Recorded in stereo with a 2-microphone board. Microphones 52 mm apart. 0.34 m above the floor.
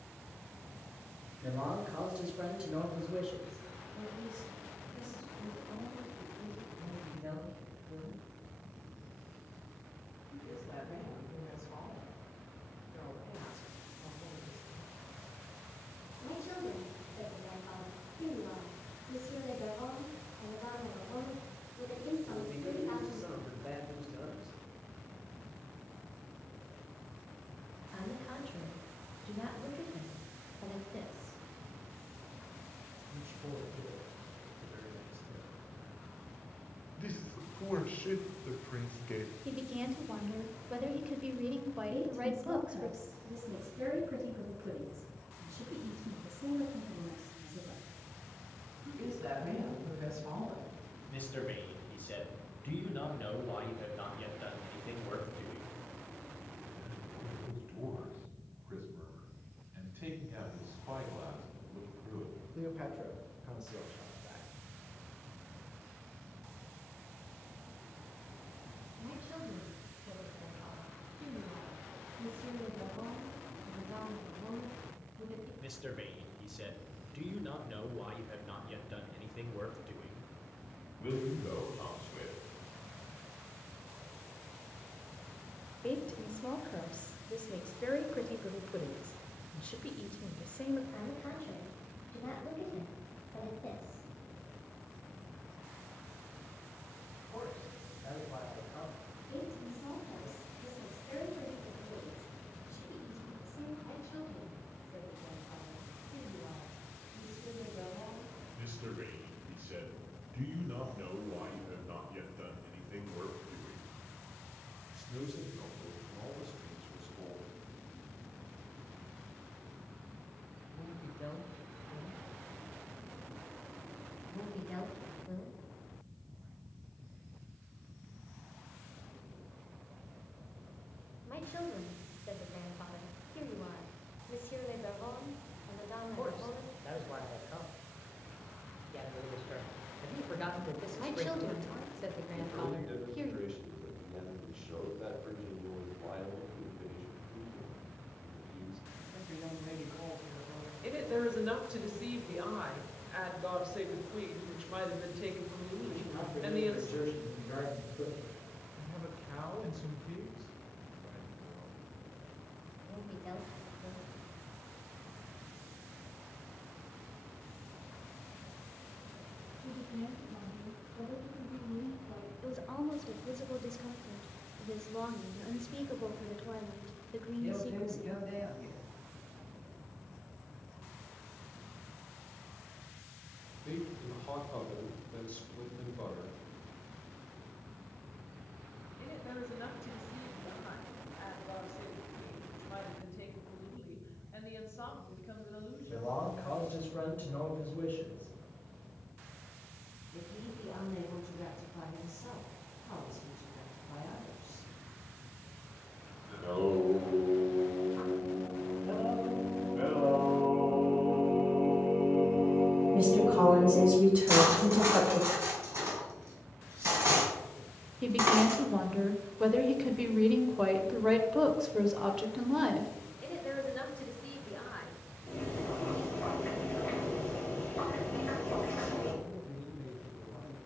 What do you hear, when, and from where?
1.4 s a man speaking: 30° right (ahead or behind), 1.7 m; by 3.6 s 5° right (ahead or behind), 1.5 m
3.9 s a woman speaking: 35° left (ahead or behind), 2.5 m
5.4 s a woman speaking: 40° right (ahead or behind), 1.8 m
6.7 s a woman speaking: 60° right (ahead or behind), 2.5 m
10.3 s a woman speaking: 65° left (ahead or behind), 4 m
16.2 s a woman speaking: 75° left (ahead or behind), 3 m
22.2 s a man speaking: 10° right (ahead or behind), 1.1 m
27.9 s a woman speaking: centre (ahead or behind), 1.4 m
33.1 s a man speaking: 50° right (ahead or behind), 1.6 m
37.0 s a man speaking: 30° left (ahead or behind), 1.1 m
39.5 s a woman speaking: 20° right (ahead or behind), 0.9 m
41.9 s a woman speaking: 70° right (ahead or behind), 3.5 m
48.9 s a woman speaking: 60° right (ahead or behind), 4 m
51.1 s a man speaking: 35° left (ahead or behind), 1.7 m
56.8 s a man speaking: 45° right (ahead or behind), 2.5 m
62.5 s a man speaking: 15° right (ahead or behind), 1.4 m
69.0 s a woman speaking: 35° right (ahead or behind), 3.5 m
75.6 s a man speaking: 5° right (ahead or behind), 0.9 m
81.0 s a man speaking: 45° left (ahead or behind), 2 m
85.8 s a woman speaking: 20° left (ahead or behind), 0.9 m
90.9 s a woman speaking: 45° left (ahead or behind), 1.3 m
97.3 s a man speaking: 40° left (ahead or behind), 3.5 m
99.3 s a woman speaking: 65° left (ahead or behind), 3 m
103.8 s a woman speaking: 70° left (ahead or behind), 3 m
108.5 s a man speaking: 40° right (ahead or behind), 1.4 m
114.9 s a man speaking: 10° right (ahead or behind), 2.5 m
120.7 s a woman speaking: 40° left (ahead or behind), 1.1 m
124.3 s a woman speaking: 20° left (ahead or behind), 1.2 m
131.2 s a woman speaking: 40° left (ahead or behind), 1.0 m
136.2 s a man speaking: 10° left (ahead or behind), 1.0 m
140.9 s a woman speaking: 5° right (ahead or behind), 1.0 m
142.3 s a man speaking: 15° right (ahead or behind), 1.8 m
149.0 s a woman speaking: 15° left (ahead or behind), 2 m
150.8 s a woman speaking: 20° right (ahead or behind), 1.4 m
155.9 s a man speaking: 60° left (ahead or behind), 4.5 m
158.8 s a man speaking: 5° right (ahead or behind), 0.9 m
162.8 s a woman speaking: 5° left (ahead or behind), 1.8 m
169.6 s a woman speaking: 40° left (ahead or behind), 4 m
172.4 s a woman speaking: 10° left (ahead or behind), 0.9 m
177.4 s a man speaking: 30° left (ahead or behind), 2.5 m
183.7 s a man speaking: 30° left (ahead or behind), 1.5 m
189.0 s a woman speaking: 55° left (ahead or behind), 1.7 m
195.9 s a man speaking: 35° left (ahead or behind), 1.8 m
200.1 s a woman speaking: 50° left (ahead or behind), 2.5 m
206.3 s singing: 20° right (ahead or behind), 3 m
212.9 s a woman speaking: 30° right (ahead or behind), 3 m
214.3 s cutlery clinking: 60° right (ahead or behind), 2.0 m
218.0 s a woman speaking: 15° right (ahead or behind), 1.0 m
223.2 s a woman speaking: 25° left (ahead or behind), 1.3 m
225.3 s boiling: 35° left (ahead or behind), 4.5 m
229.2 s a man speaking: 35° left (ahead or behind), 3 m